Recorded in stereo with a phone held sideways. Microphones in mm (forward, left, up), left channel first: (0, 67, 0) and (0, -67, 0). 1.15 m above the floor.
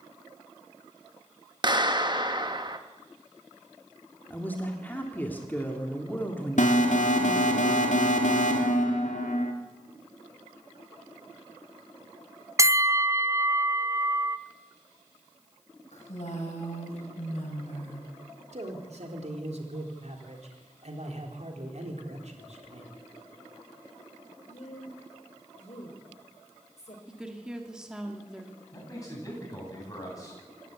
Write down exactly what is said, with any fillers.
I was the happiest girl in the world when you... Cloud number. Still, seventy is a good average, and I have hardly any corrections to make. You, you, you could hear the sound of their... That makes it difficult for us.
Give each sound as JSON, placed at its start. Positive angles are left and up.
{"t": 1.6, "sound": "a clap", "side_deg": -35, "distance_m": 1.3}
{"t": 4.3, "sound": "a man speaking", "side_deg": 15, "distance_m": 2.0}
{"t": 6.6, "sound": "an alarm", "side_deg": 70, "distance_m": 2.0}
{"t": 12.6, "sound": "a bell", "side_deg": -20, "distance_m": 0.6}
{"t": 15.9, "sound": "a woman speaking", "side_deg": 55, "distance_m": 6.5}
{"t": 18.5, "sound": "a man speaking", "side_deg": -55, "distance_m": 3.5}
{"t": 24.5, "sound": "a woman speaking", "side_deg": 55, "distance_m": 5.0}
{"t": 27.1, "sound": "a woman speaking", "side_deg": -5, "distance_m": 2.0}
{"t": 28.7, "sound": "a man speaking", "side_deg": 25, "distance_m": 9.0}